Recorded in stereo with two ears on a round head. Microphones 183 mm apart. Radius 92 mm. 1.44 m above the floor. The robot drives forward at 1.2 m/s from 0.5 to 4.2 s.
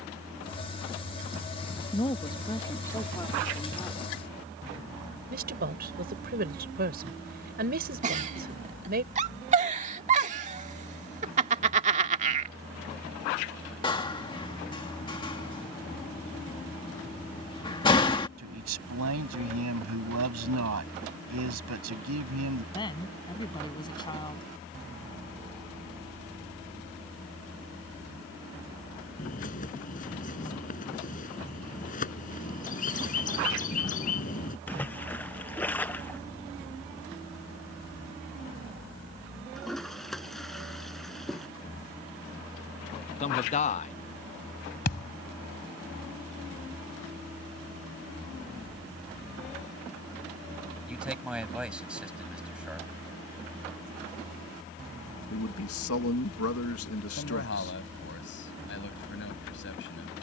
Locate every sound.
1.9 s a woman speaking: 25° left (ahead or behind); by 4.0 s 10° left (ahead or behind)
5.3 s a woman speaking: 45° right (ahead or behind)
8.0 s a giggle: 35° right (ahead or behind)
13.8 s a door slam: 25° left (ahead or behind)
18.4 s a man speaking: 85° right
22.7 s a woman speaking: 20° left (ahead or behind)
29.2 s a bird: 40° left (ahead or behind)
34.7 s a splash: 10° left (ahead or behind)
39.5 s a toilet flushing: centre (ahead or behind)
43.2 s a man speaking: 35° left (ahead or behind)
44.9 s a thud: 50° left (ahead or behind)
50.9 s a man speaking: 5° right (ahead or behind)
55.3 s a man speaking: 75° left (ahead or behind)
57.2 s a man speaking: 65° left (ahead or behind)